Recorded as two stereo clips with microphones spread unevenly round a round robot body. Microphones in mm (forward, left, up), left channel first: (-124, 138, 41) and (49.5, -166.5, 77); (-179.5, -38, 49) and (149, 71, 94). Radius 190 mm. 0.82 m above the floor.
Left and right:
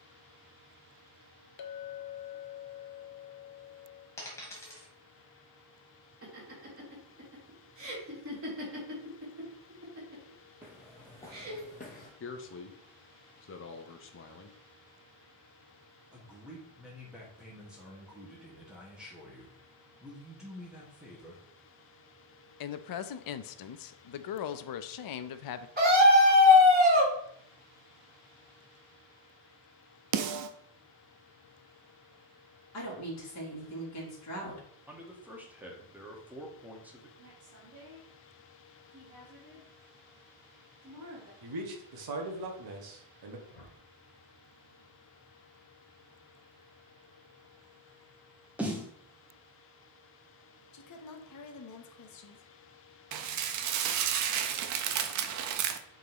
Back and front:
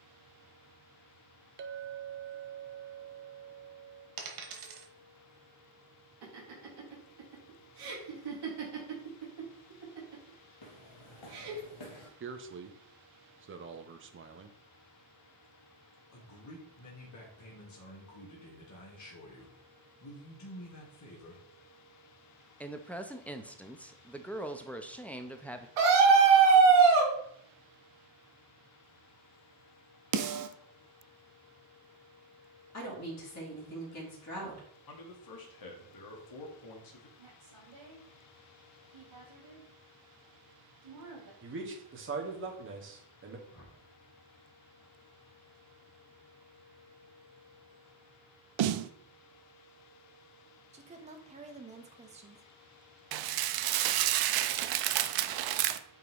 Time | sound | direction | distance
1.6 | a clink | 80° left | 0.5 m
4.2 | a dropped coin | 35° left | 1.0 m
6.2 | laughter | 5° right | 3 m
10.6 | footsteps | 135° right | 1.1 m
12.2 | a man speaking | 75° left | 0.8 m
16.1 | a man speaking | 150° right | 1.5 m
22.6 | a woman speaking | 115° left | 0.6 m
25.8 | a scream | 5° left | 3.5 m
30.1 | a snare drum | 25° right | 0.5 m
32.7 | a woman speaking | 160° left | 2.5 m
34.9 | a man speaking | 150° right | 1.5 m
37.2 | a woman speaking | 5° right | 4 m
41.4 | a man speaking | 40° right | 1.4 m
43.5 | a whoosh | 140° left | 2.5 m
48.6 | a snare drum | 25° left | 0.5 m
50.7 | a woman speaking | 95° left | 1.0 m
53.1 | dishes clattering | 15° right | 0.5 m